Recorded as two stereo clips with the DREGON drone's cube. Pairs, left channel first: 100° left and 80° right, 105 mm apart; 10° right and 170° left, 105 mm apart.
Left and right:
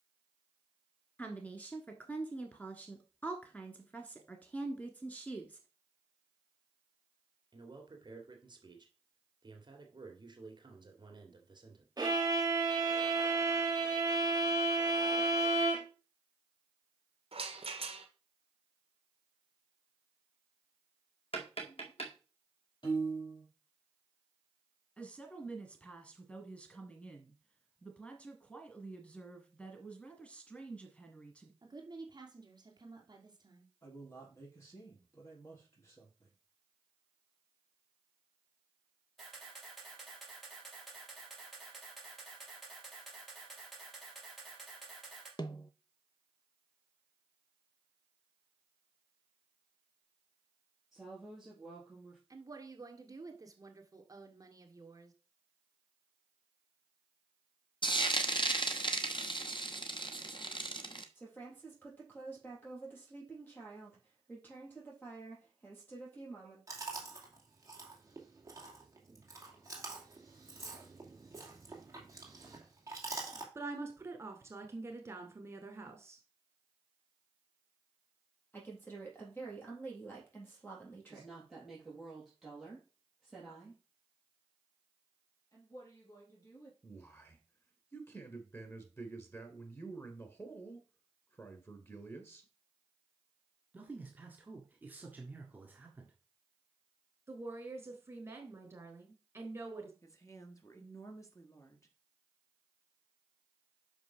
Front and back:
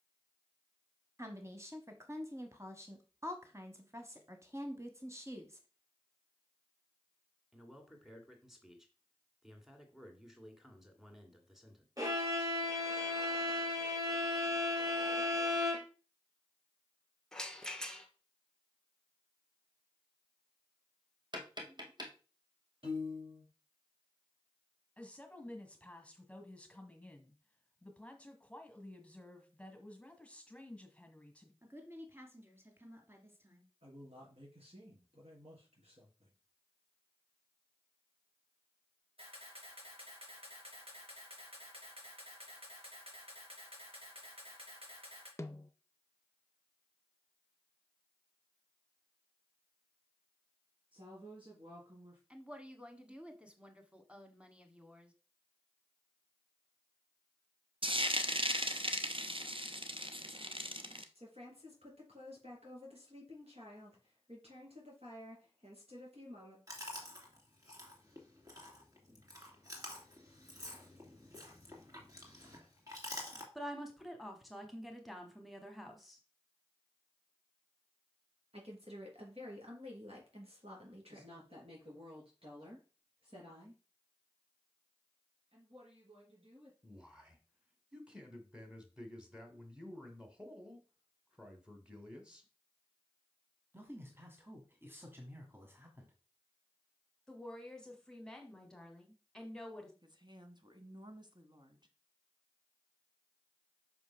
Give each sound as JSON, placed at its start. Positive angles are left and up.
{"t": 1.2, "sound": "a woman speaking", "azimuth_deg": 155, "distance_m": 1.1}
{"t": 7.5, "sound": "a man speaking", "azimuth_deg": -105, "distance_m": 2.0}
{"t": 12.0, "sound": "a violin", "azimuth_deg": -135, "distance_m": 2.5}
{"t": 17.3, "sound": "a rattle", "azimuth_deg": -95, "distance_m": 1.3}
{"t": 21.3, "sound": "tapping", "azimuth_deg": 125, "distance_m": 1.9}
{"t": 22.8, "sound": "a piano", "azimuth_deg": 140, "distance_m": 5.0}
{"t": 25.0, "sound": "a woman speaking", "azimuth_deg": 45, "distance_m": 1.5}
{"t": 31.6, "sound": "a woman speaking", "azimuth_deg": -125, "distance_m": 2.5}
{"t": 33.8, "sound": "a man speaking", "azimuth_deg": 160, "distance_m": 4.5}
{"t": 39.2, "sound": "a camera shutter", "azimuth_deg": -170, "distance_m": 4.0}
{"t": 45.4, "sound": "a snare drum", "azimuth_deg": 50, "distance_m": 0.6}
{"t": 50.9, "sound": "a woman speaking", "azimuth_deg": -165, "distance_m": 2.5}
{"t": 52.3, "sound": "a woman speaking", "azimuth_deg": -115, "distance_m": 1.4}
{"t": 57.8, "sound": "frying", "azimuth_deg": 140, "distance_m": 0.8}
{"t": 61.1, "sound": "a woman speaking", "azimuth_deg": 170, "distance_m": 4.0}
{"t": 66.7, "sound": "chewing", "azimuth_deg": -140, "distance_m": 2.5}
{"t": 73.5, "sound": "a woman speaking", "azimuth_deg": -105, "distance_m": 1.2}
{"t": 78.5, "sound": "a woman speaking", "azimuth_deg": 170, "distance_m": 3.5}
{"t": 81.1, "sound": "a woman speaking", "azimuth_deg": -170, "distance_m": 4.0}
{"t": 85.5, "sound": "a woman speaking", "azimuth_deg": 155, "distance_m": 3.5}
{"t": 86.8, "sound": "a man speaking", "azimuth_deg": 100, "distance_m": 1.5}
{"t": 93.7, "sound": "a man speaking", "azimuth_deg": -140, "distance_m": 1.5}
{"t": 97.3, "sound": "a woman speaking", "azimuth_deg": -85, "distance_m": 1.4}
{"t": 100.0, "sound": "a woman speaking", "azimuth_deg": 145, "distance_m": 1.5}